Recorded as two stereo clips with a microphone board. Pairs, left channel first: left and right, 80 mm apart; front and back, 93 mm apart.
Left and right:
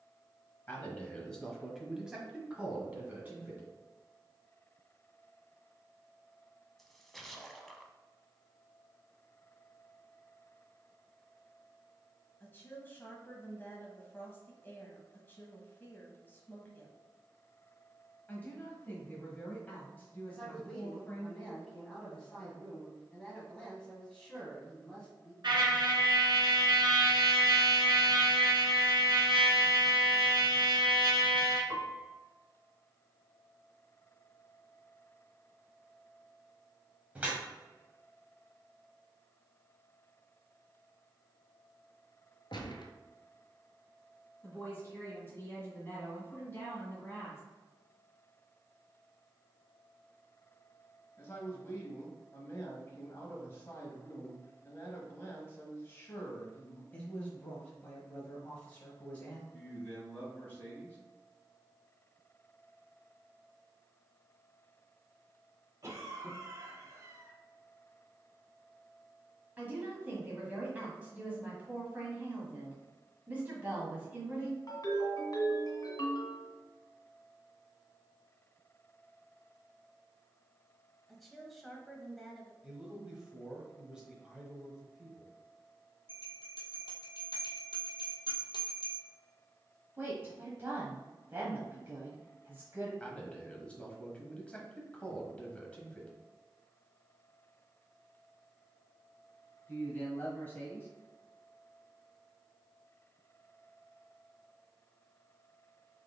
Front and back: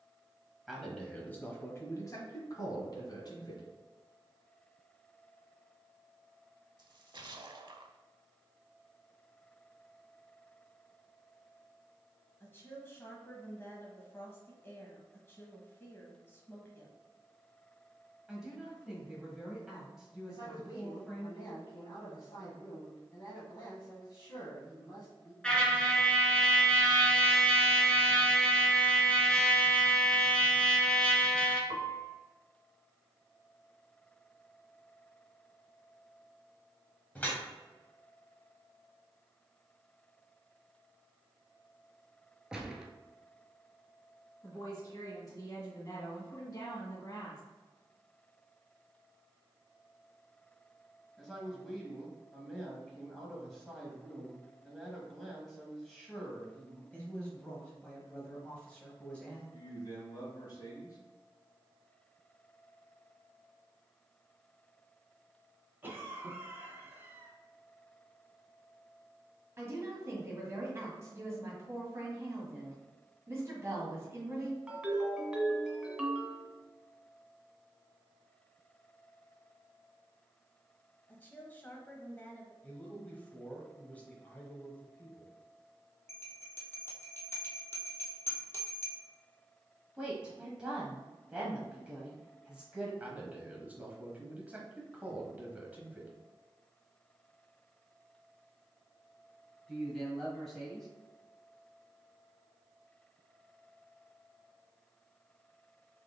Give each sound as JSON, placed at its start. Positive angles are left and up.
{"t": 0.7, "sound": "a man speaking", "azimuth_deg": 90, "distance_m": 1.1}
{"t": 6.8, "sound": "a splash", "azimuth_deg": 175, "distance_m": 0.6}
{"t": 12.4, "sound": "a woman speaking", "azimuth_deg": 45, "distance_m": 1.1}
{"t": 18.3, "sound": "a woman speaking", "azimuth_deg": 110, "distance_m": 1.4}
{"t": 20.3, "sound": "a man speaking", "azimuth_deg": 10, "distance_m": 1.3}
{"t": 25.4, "sound": "a trumpet", "azimuth_deg": -80, "distance_m": 1.2}
{"t": 31.7, "sound": "a piano", "azimuth_deg": -170, "distance_m": 0.6}
{"t": 37.1, "sound": "dripping", "azimuth_deg": -45, "distance_m": 1.3}
{"t": 42.5, "sound": "a gunshot", "azimuth_deg": 95, "distance_m": 0.8}
{"t": 44.4, "sound": "a woman speaking", "azimuth_deg": 35, "distance_m": 1.8}
{"t": 51.2, "sound": "a man speaking", "azimuth_deg": 85, "distance_m": 1.0}
{"t": 56.9, "sound": "a man speaking", "azimuth_deg": 60, "distance_m": 1.0}
{"t": 59.5, "sound": "a man speaking", "azimuth_deg": 30, "distance_m": 1.9}
{"t": 65.8, "sound": "a cough", "azimuth_deg": -120, "distance_m": 1.7}
{"t": 69.6, "sound": "a woman speaking", "azimuth_deg": -145, "distance_m": 1.8}
{"t": 74.7, "sound": "a ringtone", "azimuth_deg": 100, "distance_m": 1.5}
{"t": 81.1, "sound": "a woman speaking", "azimuth_deg": 5, "distance_m": 1.0}
{"t": 82.6, "sound": "a man speaking", "azimuth_deg": -25, "distance_m": 1.2}
{"t": 86.1, "sound": "a bell", "azimuth_deg": 65, "distance_m": 1.3}
{"t": 90.0, "sound": "a woman speaking", "azimuth_deg": -115, "distance_m": 1.1}
{"t": 93.0, "sound": "a man speaking", "azimuth_deg": 135, "distance_m": 1.0}
{"t": 99.7, "sound": "a man speaking", "azimuth_deg": 85, "distance_m": 1.7}